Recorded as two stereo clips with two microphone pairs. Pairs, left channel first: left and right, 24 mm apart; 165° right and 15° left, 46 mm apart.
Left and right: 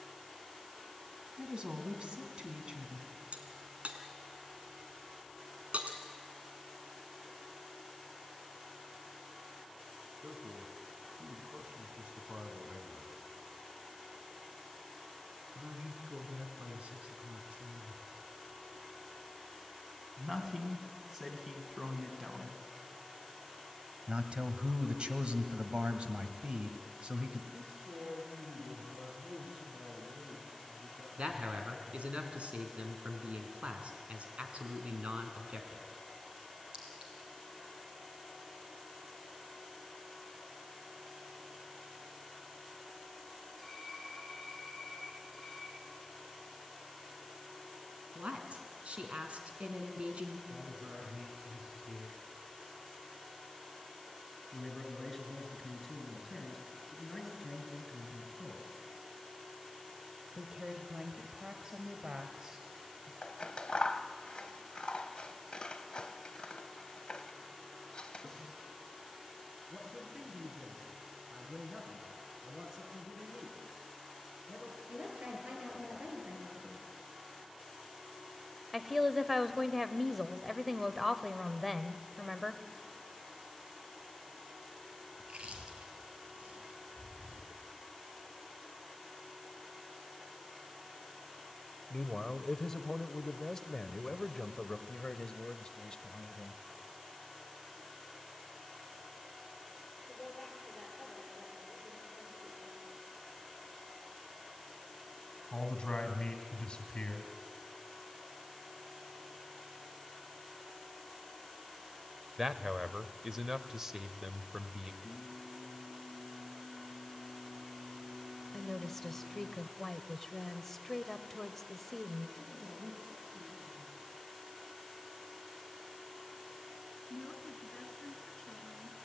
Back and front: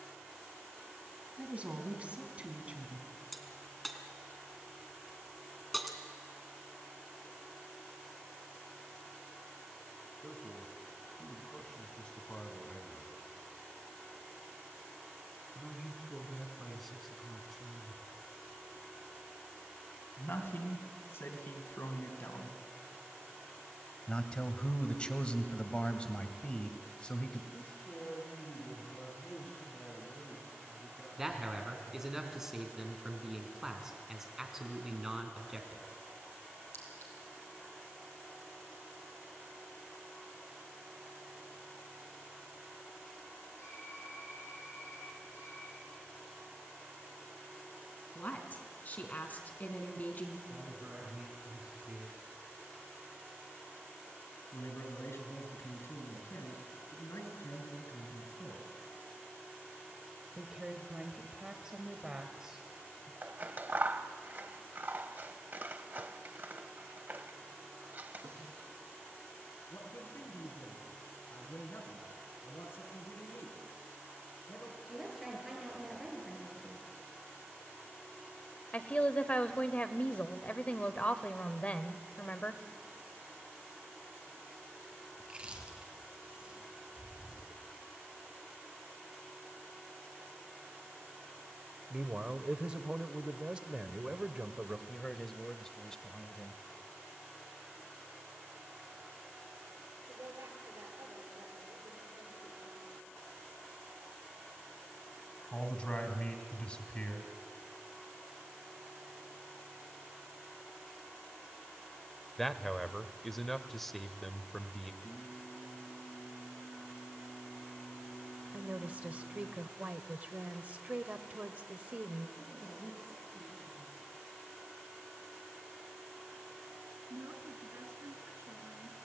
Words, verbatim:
That is all we've said to each other. Therefore, he would question justifiable anger. But I have to go back by a six o'clock train. Nothing, said he, throwing it down. Not tell who the chosen for the barbs might be, so he could... That, however, is enough to save them from being classed as absolutely non-objective. What? She asked in an engaging... Oliver, I hate this kid. Whenever a relation holds between two lieutenants, it unites them in common cause. They carried blanket packs on their backs. What good thing do you bring? I bring nothing. I want something given me. We must try and find out where that wedding party will be. I feel as if I was going to have measles. Everything looked awfully wrong then, remember? Meanwhile, if his opponent were the best man who ever jumped the rope... He heard his warden's voice behind him. All the dried meat had disappeared. That, however, is enough to save them from being... I noticed a streak of white which ran straight up towards the ceiling. Milk is the best food for children.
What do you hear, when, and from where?
1.4 s a woman speaking: 40° right, 3.5 m
3.3 s a crack: 80° right, 2 m
10.2 s a man speaking: 100° right, 3.5 m
15.6 s a man speaking: 80° right, 2.5 m
20.2 s a man speaking: 160° right, 3 m
24.1 s a man speaking: 105° right, 1.5 m
27.5 s a man speaking: 110° right, 8 m
31.2 s a man speaking: 65° right, 3.5 m
36.7 s a clink: 140° right, 4.5 m
43.6 s typing on a keyboard: straight behind, 6.5 m
48.1 s a woman speaking: 115° right, 3 m
50.5 s a man speaking: 45° right, 4 m
54.5 s a man speaking: straight behind, 5 m
60.4 s a woman speaking: 55° right, 1.5 m
63.2 s scissors: 50° left, 1.0 m
68.2 s a snare drum: 5° left, 8 m
69.7 s a man speaking: 145° right, 4 m
74.9 s a woman speaking: 70° right, 7.5 m
78.7 s a woman speaking: 165° right, 1.0 m
85.2 s chewing: 50° right, 2.5 m
91.9 s a man speaking: 45° left, 1.1 m
94.9 s a man speaking: 125° left, 1.0 m
100.1 s a woman speaking: 10° left, 7.5 m
105.5 s a man speaking: 135° left, 2 m
112.4 s a man speaking: 90° right, 0.9 m
115.0 s singing: 170° left, 2 m
118.5 s a woman speaking: 20° left, 1.0 m
122.4 s a woman speaking: 95° right, 8.5 m
127.1 s a woman speaking: 35° left, 4 m